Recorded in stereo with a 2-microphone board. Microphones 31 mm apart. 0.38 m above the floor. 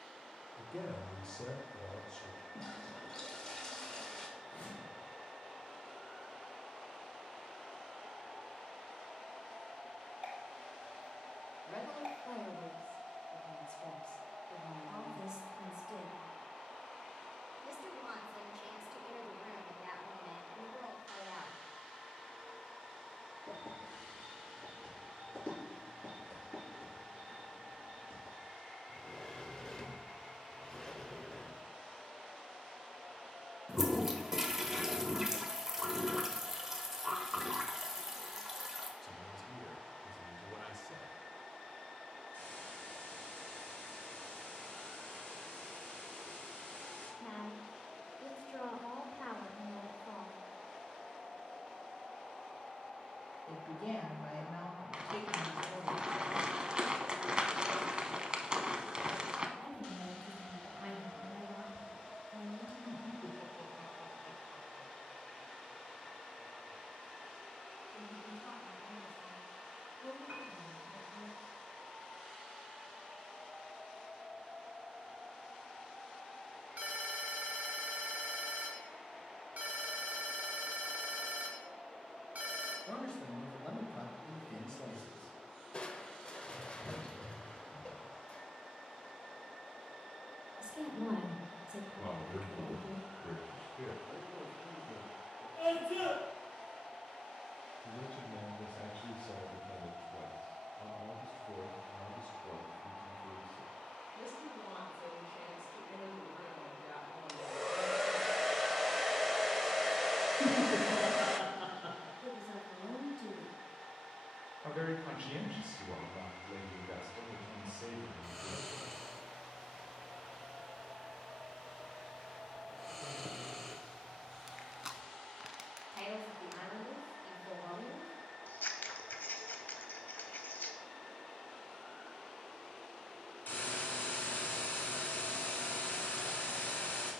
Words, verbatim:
Again, reset that circuit. Regular fireworks behind steps, behind office and still. Mister Watson chanced to enter the room at that moment, and the girl cried out. Someone's here, listening to what I said. Now, withdraw all power and let it fall. It began by Malcolm taking his order. Garnish them with a lemon cut in thin slices. I can't lie, said Paul. Wow, good one. Good. What's up? The wretched man was actually solved the puzzle twice, on August fourth and August twelfth, eighteen forty-six. Mister Watson chanced to enter the room at that moment. How very conscientious you are, Lady Augusta, which means saving you. Tales of the Islanders in four volumes.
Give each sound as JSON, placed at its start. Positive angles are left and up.
{"t": 0.6, "sound": "a man speaking", "side_deg": 20, "distance_m": 0.8}
{"t": 2.5, "sound": "a toilet flushing", "side_deg": 20, "distance_m": 1.2}
{"t": 4.4, "sound": "a whoosh", "side_deg": 55, "distance_m": 2.0}
{"t": 10.2, "sound": "a pop", "side_deg": -30, "distance_m": 1.5}
{"t": 11.7, "sound": "a woman speaking", "side_deg": 40, "distance_m": 1.0}
{"t": 14.9, "sound": "a woman speaking", "side_deg": -25, "distance_m": 1.4}
{"t": 17.6, "sound": "a woman speaking", "side_deg": -15, "distance_m": 1.0}
{"t": 23.5, "sound": "keys jangling", "side_deg": 45, "distance_m": 3.0}
{"t": 28.9, "sound": "a sliding door", "side_deg": 20, "distance_m": 0.6}
{"t": 33.7, "sound": "a toilet flushing", "side_deg": -10, "distance_m": 0.8}
{"t": 39.0, "sound": "a man speaking", "side_deg": 0, "distance_m": 0.8}
{"t": 42.3, "sound": "a hiss", "side_deg": 55, "distance_m": 2.5}
{"t": 47.2, "sound": "a woman speaking", "side_deg": 30, "distance_m": 0.8}
{"t": 53.5, "sound": "a woman speaking", "side_deg": 30, "distance_m": 1.7}
{"t": 54.9, "sound": "a rattle", "side_deg": -30, "distance_m": 0.6}
{"t": 59.6, "sound": "a woman speaking", "side_deg": -55, "distance_m": 2.5}
{"t": 62.8, "sound": "laughter", "side_deg": 30, "distance_m": 1.0}
{"t": 67.9, "sound": "a woman speaking", "side_deg": 50, "distance_m": 2.5}
{"t": 70.3, "sound": "a piano", "side_deg": -70, "distance_m": 1.4}
{"t": 76.8, "sound": "a ringtone", "side_deg": -55, "distance_m": 1.1}
{"t": 82.9, "sound": "a man speaking", "side_deg": 25, "distance_m": 1.8}
{"t": 85.7, "sound": "crushing", "side_deg": 35, "distance_m": 0.6}
{"t": 90.6, "sound": "a woman speaking", "side_deg": -30, "distance_m": 1.1}
{"t": 92.0, "sound": "a man speaking", "side_deg": 30, "distance_m": 1.1}
{"t": 94.0, "sound": "a man speaking", "side_deg": -65, "distance_m": 1.7}
{"t": 95.5, "sound": "a scream", "side_deg": 65, "distance_m": 3.0}
{"t": 97.8, "sound": "a man speaking", "side_deg": 45, "distance_m": 1.1}
{"t": 104.1, "sound": "a woman speaking", "side_deg": 65, "distance_m": 3.5}
{"t": 107.3, "sound": "a hair dryer", "side_deg": 0, "distance_m": 0.7}
{"t": 110.4, "sound": "laughter", "side_deg": -5, "distance_m": 0.9}
{"t": 112.2, "sound": "a woman speaking", "side_deg": 15, "distance_m": 2.5}
{"t": 114.6, "sound": "a man speaking", "side_deg": -40, "distance_m": 1.9}
{"t": 118.2, "sound": "snoring", "side_deg": 5, "distance_m": 0.7}
{"t": 124.5, "sound": "crushing", "side_deg": -10, "distance_m": 0.5}
{"t": 125.9, "sound": "a woman speaking", "side_deg": -30, "distance_m": 1.7}
{"t": 128.5, "sound": "scissors", "side_deg": 85, "distance_m": 0.5}
{"t": 133.5, "sound": "a hiss", "side_deg": 85, "distance_m": 1.3}